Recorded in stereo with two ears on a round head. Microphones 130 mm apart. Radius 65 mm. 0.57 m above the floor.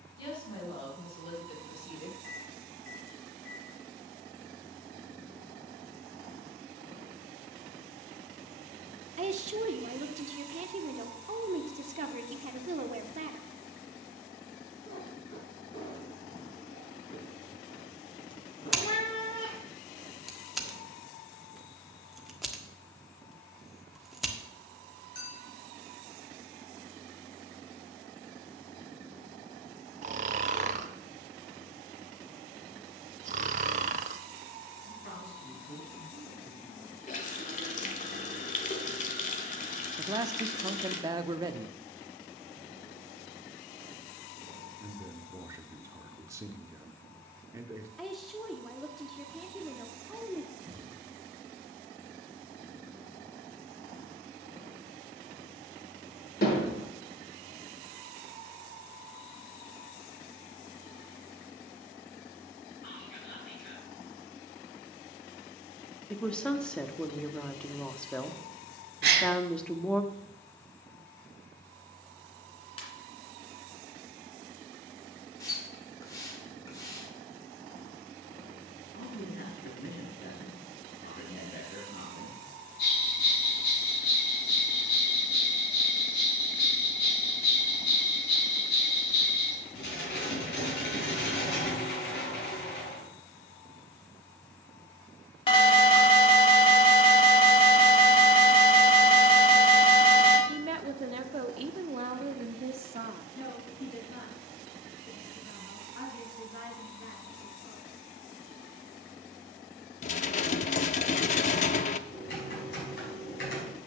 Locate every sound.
0.2 s a woman speaking: 30° left (ahead or behind), 4 m; by 2.1 s 50° left (ahead or behind), 1.7 m
2.2 s a microwave: 75° left (ahead or behind), 3 m
9.2 s a woman speaking: 50° right (ahead or behind), 1.0 m
14.9 s a cat meowing: 35° left (ahead or behind), 2.5 m
18.7 s scissors: centre (ahead or behind), 1.4 m
25.1 s a clink: 85° left, 3 m
30.0 s snoring: 50° right (ahead or behind), 0.6 m
34.8 s a man speaking: 65° left (ahead or behind), 4 m
37.1 s a running tap: 55° left (ahead or behind), 1.4 m
40.0 s a man speaking: 25° right (ahead or behind), 0.6 m
44.8 s a man speaking: 20° right (ahead or behind), 1.0 m
48.0 s a woman speaking: centre (ahead or behind), 0.9 m
50.6 s an explosion: 40° right (ahead or behind), 1.7 m
56.4 s hammering: 65° left (ahead or behind), 5.5 m
62.8 s whispering: 65° left (ahead or behind), 3.5 m
66.1 s a woman speaking: 5° left (ahead or behind), 0.8 m
69.0 s a gasp: 70° right (ahead or behind), 1.4 m
72.8 s a ringtone: 40° left (ahead or behind), 3 m
75.4 s a splash: 25° left (ahead or behind), 2 m
78.9 s a man speaking: 60° left (ahead or behind), 6 m
82.8 s a bell: 75° left (ahead or behind), 5.5 m
89.8 s dishes clattering: 80° left, 4 m
95.5 s an alarm: 35° left (ahead or behind), 1.3 m
100.5 s a woman speaking: 40° right (ahead or behind), 0.7 m
103.3 s a woman speaking: 80° left, 4.5 m
110.0 s dishes clattering: 50° left (ahead or behind), 0.5 m
112.1 s typing on a keyboard: 75° left (ahead or behind), 5 m